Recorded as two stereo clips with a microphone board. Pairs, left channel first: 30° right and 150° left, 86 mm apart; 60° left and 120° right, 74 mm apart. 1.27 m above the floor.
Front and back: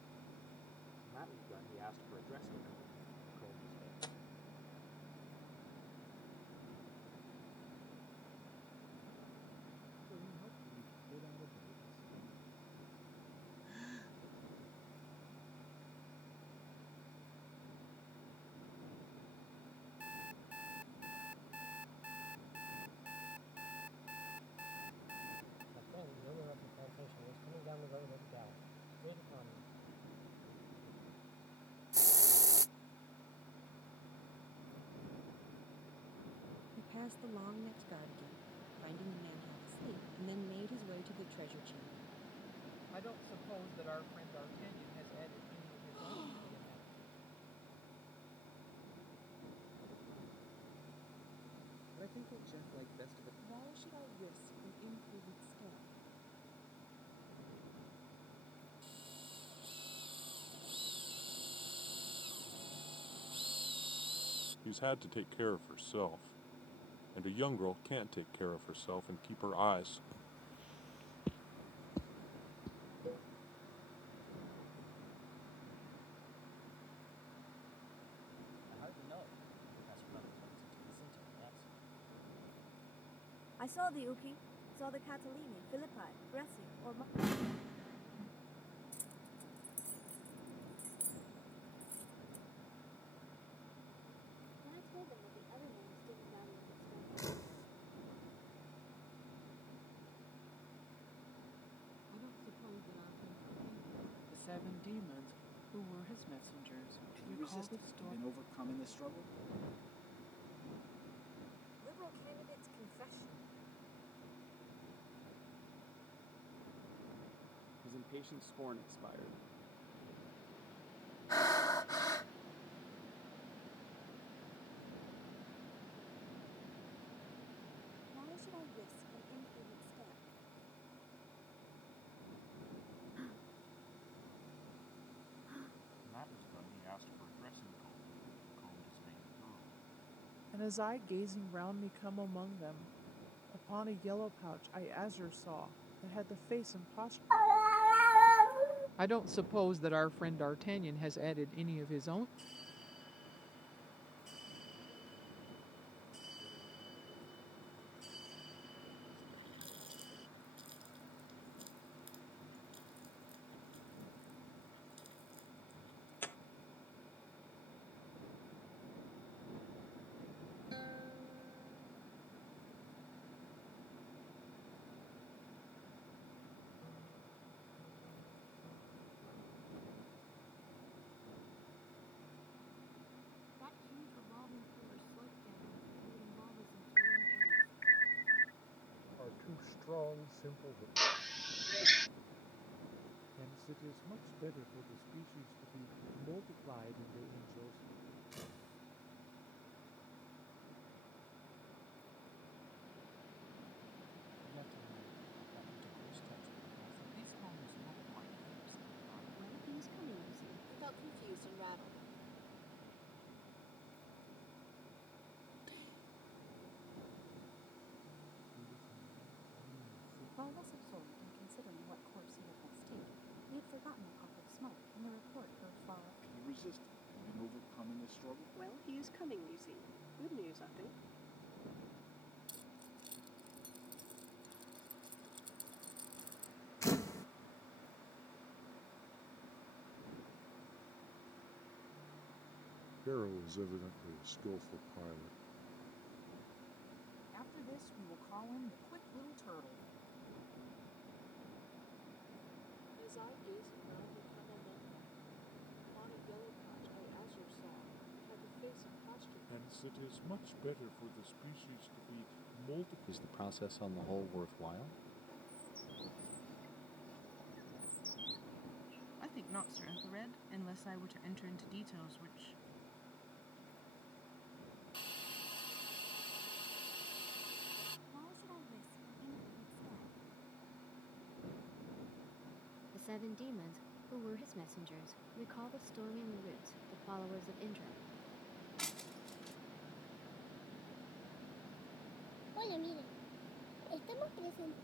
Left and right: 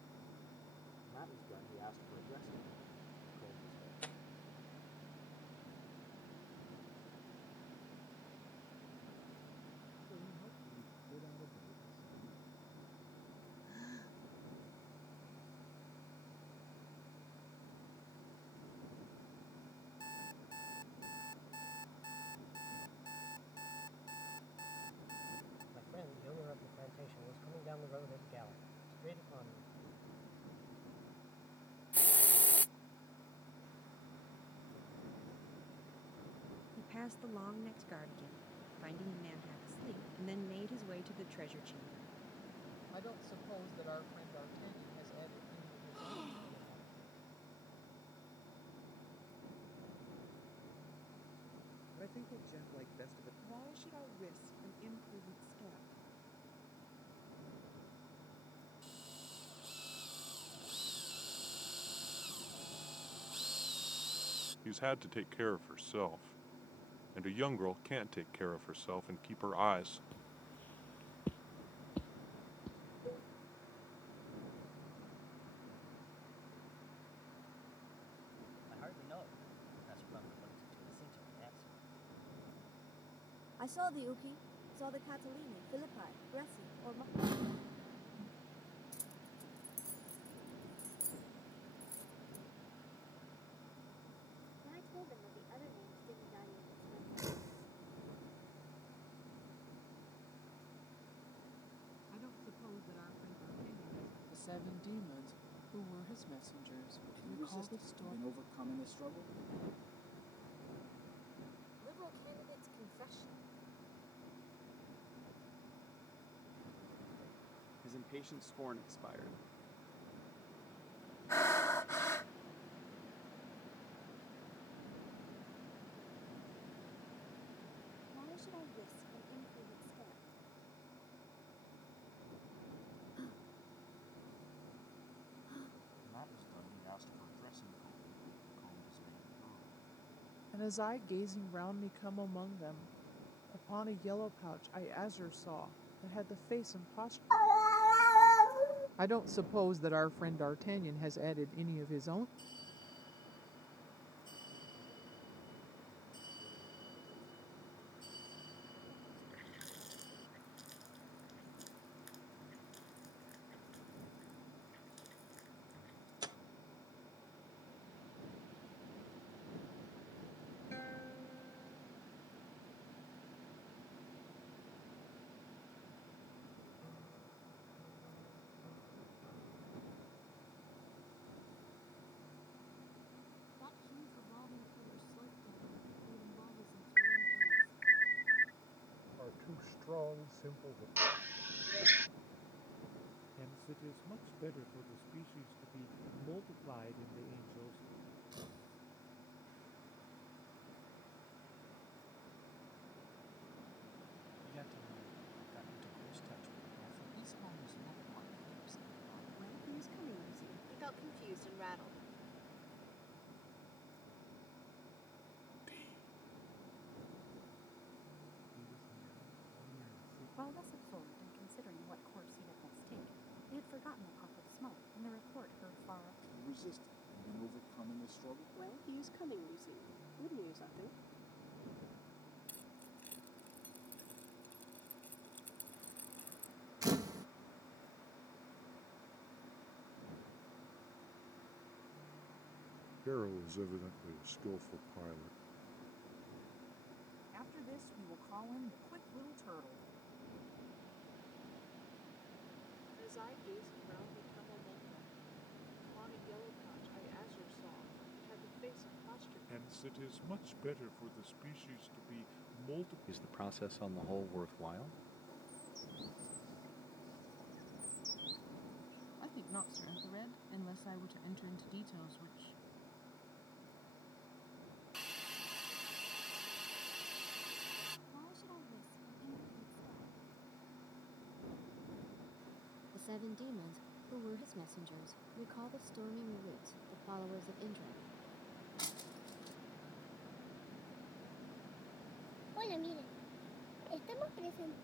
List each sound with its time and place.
1.1 s a man speaking: 85° left; by 3.9 s 45° left
4.0 s tearing paper: 5° right
10.1 s a man speaking: 95° left
13.6 s a gasp: 60° left
20.0 s an alarm clock: 75° left
25.7 s a man speaking: 150° left
31.9 s a hiss: 125° left
36.8 s a woman speaking: 160° left
42.9 s a woman speaking: 40° left
45.8 s a gasp: 30° right
52.0 s a man speaking: 110° left
53.4 s a woman speaking: 165° left
58.8 s a drill: 155° left
64.7 s a man speaking: 45° right
70.1 s footsteps: 115° left; by 72.8 s 10° right
73.0 s a cowbell: 115° left
78.7 s a man speaking: 165° left
83.6 s a woman speaking: 95° right
87.2 s an explosion: 125° right
88.9 s keys jangling: 35° left
94.6 s a woman speaking: straight behind
97.2 s a camera shutter: 80° right
102.1 s a woman speaking: 135° left
104.3 s a woman speaking: 40° left
107.2 s a man speaking: 125° right
111.8 s a woman speaking: 155° right
117.8 s a man speaking: 160° left
121.3 s breathing: 15° left
128.1 s a woman speaking: 90° left
133.2 s a gasp: 75° left
136.0 s a man speaking: 45° left
140.5 s a woman speaking: 95° left
147.3 s a scream: 80° left
149.0 s a woman speaking: 130° right
152.4 s a bell: 65° left
159.3 s a running tap: 155° left
166.2 s tearing paper: 95° right
170.7 s a guitar: 115° left
176.8 s a piano: 10° right
183.6 s a woman speaking: 75° left
187.0 s an alarm: straight ahead
189.2 s a man speaking: 75° right
191.0 s a drill: 120° right
193.4 s a man speaking: 115° left
198.3 s a camera shutter: 120° right
204.4 s a man speaking: 155° left
207.2 s a woman speaking: 80° left
209.4 s a woman speaking: 105° left
210.7 s a woman speaking: 160° left
215.7 s whispering: 120° left
218.6 s a man speaking: 140° left
220.4 s a woman speaking: 125° left
226.2 s a man speaking: 45° left
228.6 s a woman speaking: 50° left
232.5 s keys jangling: 125° left
236.8 s a camera shutter: 85° right
243.1 s a man speaking: 170° right
247.3 s a woman speaking: 70° right
252.9 s a woman speaking: 20° right
259.5 s a man speaking: 40° right
263.1 s a man speaking: 10° right
265.3 s a bird: 45° left
269.2 s a woman speaking: 60° left
274.9 s a hiss: 35° right
278.1 s a woman speaking: 85° left
282.9 s a woman speaking: 135° right
288.8 s breaking glass: 55° left
292.6 s a child speaking: 10° right